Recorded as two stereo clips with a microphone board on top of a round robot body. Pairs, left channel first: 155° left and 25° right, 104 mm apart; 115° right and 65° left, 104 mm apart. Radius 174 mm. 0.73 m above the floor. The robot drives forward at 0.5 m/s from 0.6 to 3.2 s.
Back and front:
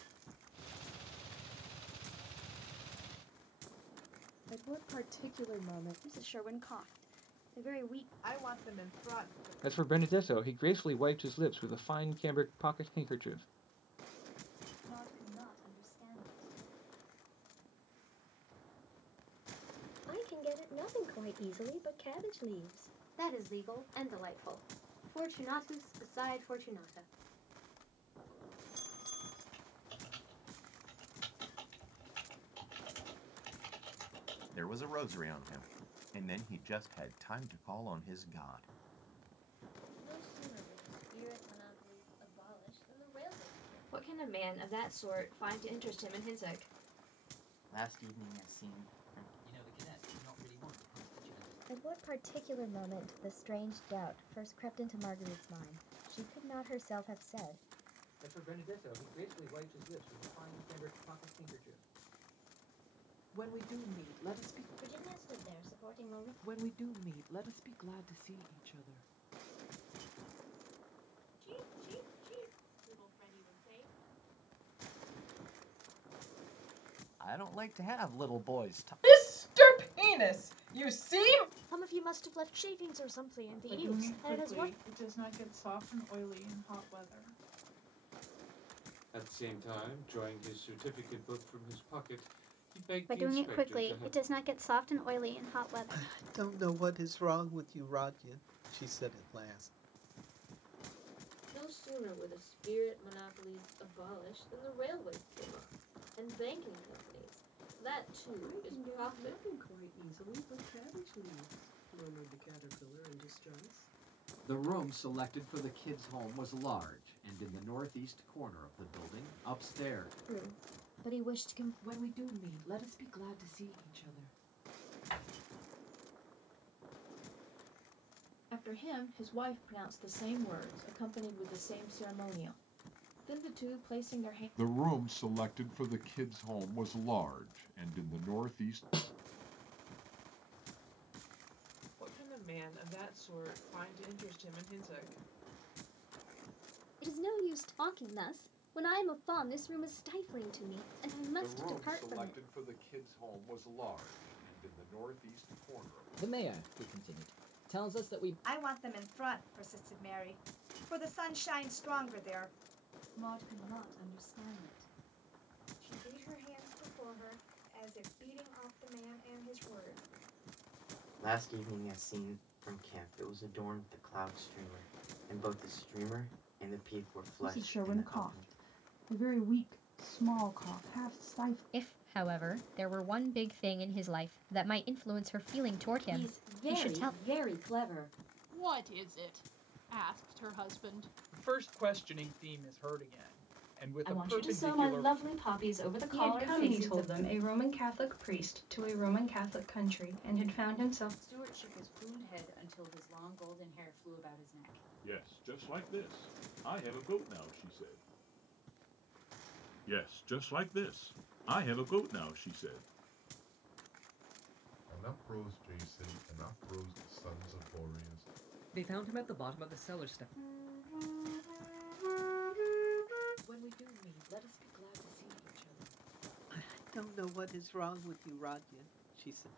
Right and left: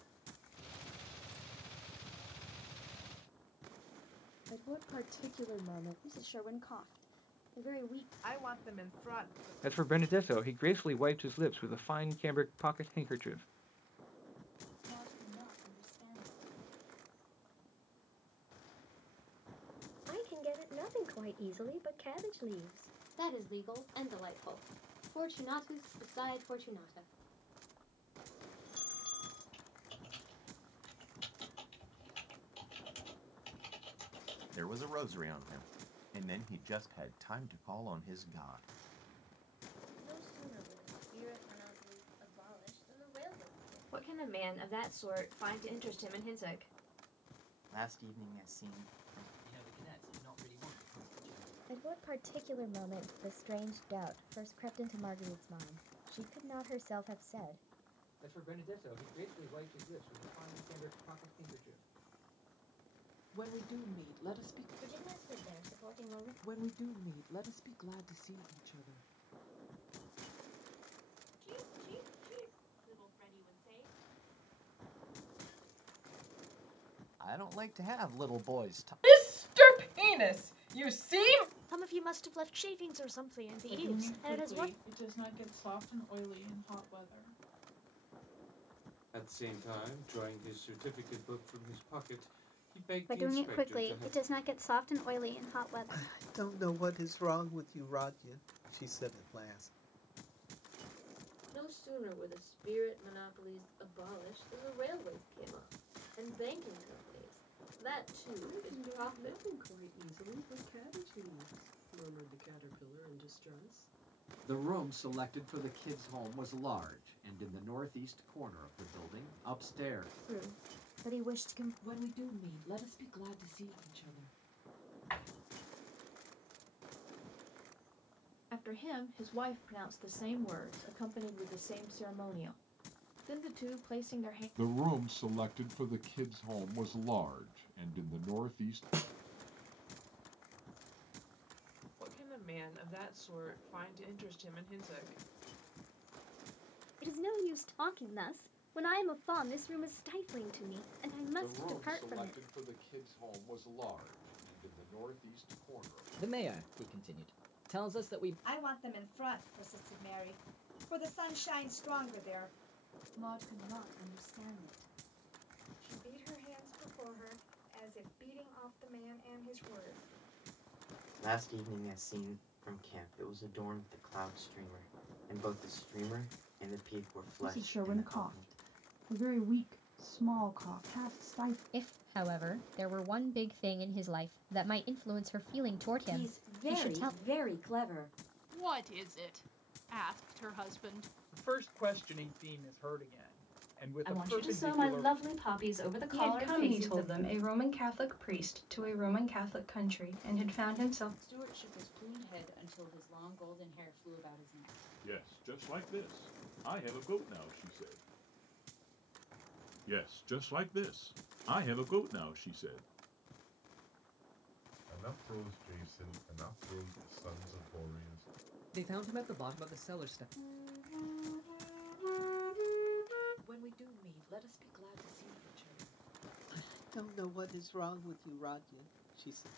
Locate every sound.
4.5 s a woman speaking: 155° right, 0.8 m
6.0 s a woman speaking: 125° right, 0.8 m
8.2 s a woman speaking: 175° left, 1.0 m
9.6 s a man speaking: straight behind, 0.5 m
14.8 s a woman speaking: 140° right, 2 m
20.1 s a woman speaking: 140° left, 0.8 m
23.2 s a woman speaking: 150° right, 1.5 m
27.2 s a bell: 150° right, 1.4 m
29.5 s typing on a keyboard: 130° right, 0.6 m
34.6 s a man speaking: 110° left, 0.8 m
40.0 s a woman speaking: 140° left, 2 m
43.9 s a woman speaking: 175° left, 2 m
47.7 s a man speaking: 125° left, 1.2 m
49.5 s a man speaking: 175° left, 3 m
51.7 s a woman speaking: 115° left, 0.7 m
58.2 s a man speaking: 155° right, 2 m
63.3 s a woman speaking: 150° right, 1.3 m
64.8 s a woman speaking: 145° left, 1.2 m
66.4 s a woman speaking: 140° right, 0.6 m
71.4 s a woman speaking: 165° left, 2.5 m
77.2 s a man speaking: 105° left, 0.7 m
79.0 s a shout: 140° left, 1.0 m
81.7 s a woman speaking: 155° left, 0.8 m
83.7 s a woman speaking: 140° right, 2.5 m
89.1 s a man speaking: 170° right, 1.9 m
93.1 s a woman speaking: 70° right, 0.7 m
95.9 s a man speaking: 65° right, 0.7 m
101.5 s a woman speaking: straight behind, 2.5 m
108.4 s a woman speaking: 125° left, 1.9 m
114.5 s a man speaking: 125° left, 1.7 m
120.3 s a woman speaking: 130° left, 0.9 m
121.8 s a woman speaking: 125° right, 1.8 m
125.1 s a door slam: 175° left, 3 m
128.5 s a woman speaking: 170° left, 1.3 m
134.6 s a man speaking: 105° left, 0.7 m
138.9 s a snare drum: 130° left, 0.5 m
142.0 s a woman speaking: 160° left, 1.7 m
147.0 s a woman speaking: straight behind, 0.9 m
151.4 s a man speaking: 140° right, 1.9 m
156.2 s a man speaking: 145° left, 0.5 m
158.4 s a woman speaking: 120° right, 1.4 m
163.2 s a woman speaking: 125° left, 1.7 m
165.8 s a woman speaking: 170° left, 2.5 m
171.2 s a man speaking: 165° right, 2.5 m
177.4 s a woman speaking: 115° left, 0.9 m
181.7 s a woman speaking: 60° left, 0.5 m
186.1 s a woman speaking: 175° right, 1.5 m
188.5 s a woman speaking: 15° right, 0.7 m
191.3 s a woman speaking: 100° right, 1.0 m
194.1 s a woman speaking: 170° left, 3 m
196.1 s a woman speaking: 165° left, 2.5 m
201.2 s a woman speaking: 150° right, 2.0 m
205.0 s a man speaking: 165° right, 0.9 m
209.9 s a man speaking: 110° left, 1.1 m
214.9 s a man speaking: 175° left, 3 m
218.7 s a man speaking: 100° left, 1.2 m
220.4 s a flute: 140° right, 1.3 m
223.4 s a woman speaking: 150° left, 2 m
226.5 s a man speaking: 135° right, 0.6 m